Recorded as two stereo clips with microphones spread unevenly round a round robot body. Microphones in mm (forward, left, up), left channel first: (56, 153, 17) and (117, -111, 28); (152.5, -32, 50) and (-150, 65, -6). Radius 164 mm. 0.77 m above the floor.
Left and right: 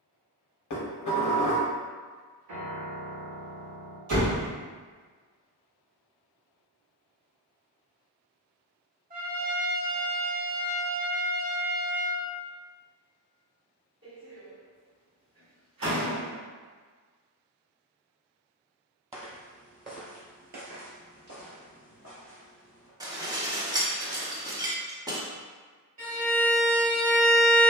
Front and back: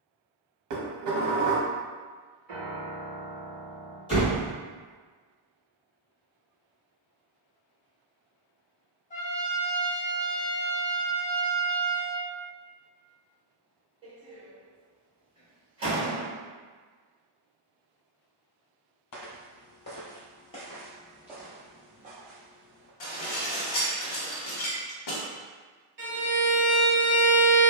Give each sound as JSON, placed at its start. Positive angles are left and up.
{"t": 0.7, "sound": "dishes clattering", "azimuth_deg": 130, "distance_m": 0.8}
{"t": 2.5, "sound": "a piano", "azimuth_deg": -100, "distance_m": 1.7}
{"t": 4.1, "sound": "a door slam", "azimuth_deg": -95, "distance_m": 1.6}
{"t": 9.1, "sound": "a trumpet", "azimuth_deg": -80, "distance_m": 0.7}
{"t": 14.0, "sound": "a door slam", "azimuth_deg": -125, "distance_m": 1.7}
{"t": 19.1, "sound": "footsteps", "azimuth_deg": -15, "distance_m": 1.2}
{"t": 23.0, "sound": "dishes clattering", "azimuth_deg": 0, "distance_m": 0.8}
{"t": 26.0, "sound": "a violin", "azimuth_deg": -135, "distance_m": 0.7}